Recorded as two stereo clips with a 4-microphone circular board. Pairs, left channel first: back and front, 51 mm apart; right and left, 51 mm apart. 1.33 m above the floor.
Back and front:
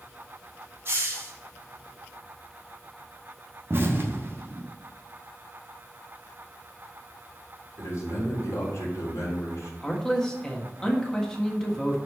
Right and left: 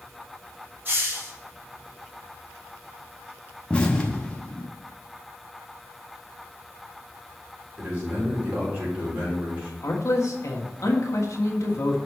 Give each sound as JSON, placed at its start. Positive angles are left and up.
{"t": 0.8, "sound": "a hiss", "azimuth_deg": 40, "distance_m": 1.7}
{"t": 3.7, "sound": "an explosion", "azimuth_deg": -25, "distance_m": 0.9}
{"t": 7.8, "sound": "a man speaking", "azimuth_deg": 150, "distance_m": 3.5}
{"t": 9.8, "sound": "a man speaking", "azimuth_deg": -105, "distance_m": 1.5}